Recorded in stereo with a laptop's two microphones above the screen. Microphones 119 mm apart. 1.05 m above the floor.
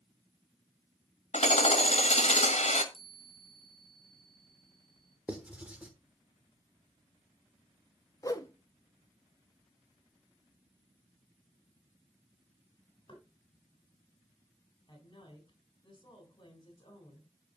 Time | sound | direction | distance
1.3 | hammering | 70° left (ahead or behind) | 1.5 m
2.9 | a chime | 50° left (ahead or behind) | 1.8 m
5.3 | writing | 10° right (ahead or behind) | 1.4 m
8.2 | a whoosh | 30° left (ahead or behind) | 0.8 m
13.1 | knocking | 45° left (ahead or behind) | 3.5 m
14.9 | a woman speaking | 40° left (ahead or behind) | 3.5 m